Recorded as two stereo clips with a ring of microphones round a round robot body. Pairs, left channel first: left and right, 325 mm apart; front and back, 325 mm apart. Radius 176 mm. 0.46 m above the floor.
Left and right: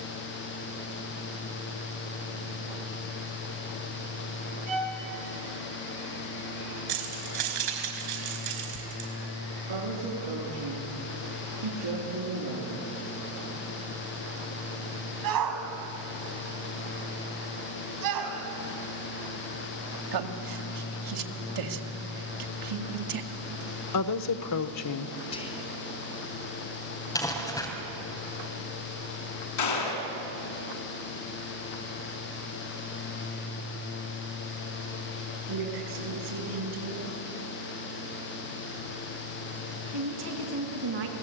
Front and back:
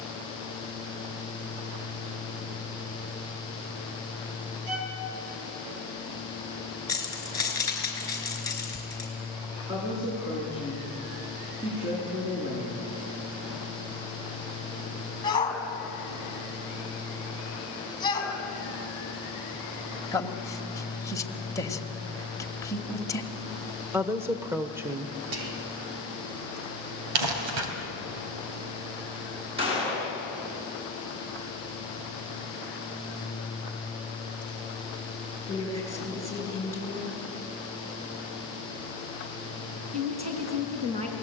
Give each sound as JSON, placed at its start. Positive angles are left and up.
{"t": 4.7, "sound": "a violin", "azimuth_deg": -175, "distance_m": 4.5}
{"t": 6.9, "sound": "keys jangling", "azimuth_deg": -80, "distance_m": 5.0}
{"t": 9.7, "sound": "a woman speaking", "azimuth_deg": -100, "distance_m": 7.0}
{"t": 15.2, "sound": "a shout", "azimuth_deg": -75, "distance_m": 4.5}
{"t": 20.1, "sound": "a man speaking", "azimuth_deg": -80, "distance_m": 2.0}
{"t": 23.9, "sound": "a woman speaking", "azimuth_deg": 100, "distance_m": 1.0}
{"t": 25.3, "sound": "whispering", "azimuth_deg": 160, "distance_m": 3.0}
{"t": 27.1, "sound": "crumpling", "azimuth_deg": 170, "distance_m": 3.0}
{"t": 29.6, "sound": "a gunshot", "azimuth_deg": 105, "distance_m": 5.5}
{"t": 35.5, "sound": "a woman speaking", "azimuth_deg": -80, "distance_m": 7.5}
{"t": 39.9, "sound": "a woman speaking", "azimuth_deg": -110, "distance_m": 4.5}